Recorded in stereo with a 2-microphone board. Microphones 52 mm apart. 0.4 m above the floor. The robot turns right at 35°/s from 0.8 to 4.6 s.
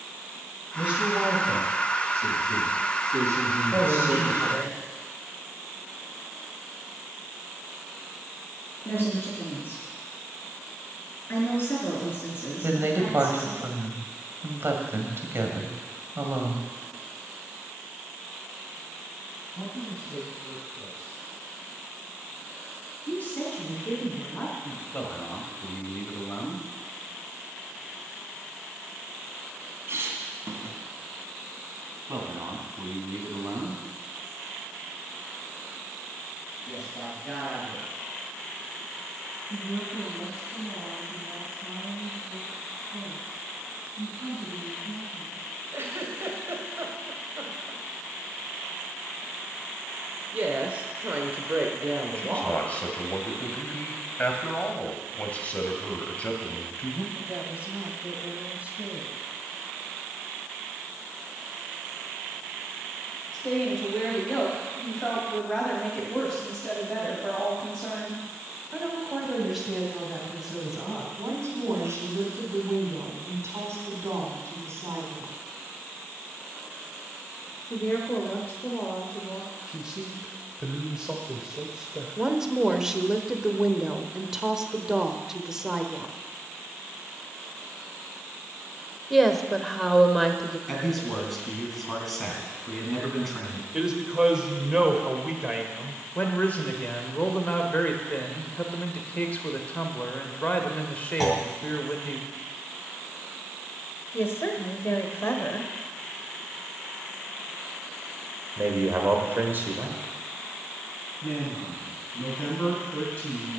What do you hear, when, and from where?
0.8 s a man speaking: 160° right, 3.5 m; by 4.7 s 30° right, 3.5 m
3.7 s a man speaking: 150° right, 1.8 m; by 4.8 s 120° right, 1.8 m
8.8 s a woman speaking: 45° left (ahead or behind), 5 m
12.6 s a woman speaking: 50° right (ahead or behind), 1.9 m
19.6 s a man speaking: 5° left (ahead or behind), 3.5 m
23.1 s a woman speaking: 30° left (ahead or behind), 4.5 m
24.9 s a man speaking: 35° left (ahead or behind), 2.5 m
29.9 s a squeak: 50° right (ahead or behind), 2 m
32.1 s a man speaking: 60° right (ahead or behind), 2.5 m
36.7 s a man speaking: 5° right (ahead or behind), 7 m
39.5 s a woman speaking: 25° right (ahead or behind), 5 m
45.7 s a giggle: 55° right (ahead or behind), 1.9 m
50.3 s a woman speaking: 30° right (ahead or behind), 1.0 m
52.2 s a man speaking: 30° left (ahead or behind), 1.9 m
57.1 s a woman speaking: 30° right (ahead or behind), 2.5 m
63.3 s a woman speaking: 15° left (ahead or behind), 2.5 m
68.7 s a woman speaking: 5° right (ahead or behind), 3 m
71.2 s a woman speaking: 60° right (ahead or behind), 3.5 m
77.7 s a woman speaking: 30° left (ahead or behind), 1.2 m
79.7 s a man speaking: 15° right (ahead or behind), 1.2 m
82.2 s a woman speaking: 15° right (ahead or behind), 1.1 m
89.1 s a woman speaking: centre (ahead or behind), 1.1 m
90.7 s a man speaking: 5° left (ahead or behind), 3 m
93.7 s a man speaking: 15° right (ahead or behind), 1.5 m
96.2 s a man speaking: 30° left (ahead or behind), 1.5 m
101.2 s a clunk: 5° right (ahead or behind), 2.5 m
104.1 s a woman speaking: 50° left (ahead or behind), 1.3 m
108.6 s a man speaking: 40° right (ahead or behind), 1.8 m
111.2 s a man speaking: 30° left (ahead or behind), 5.5 m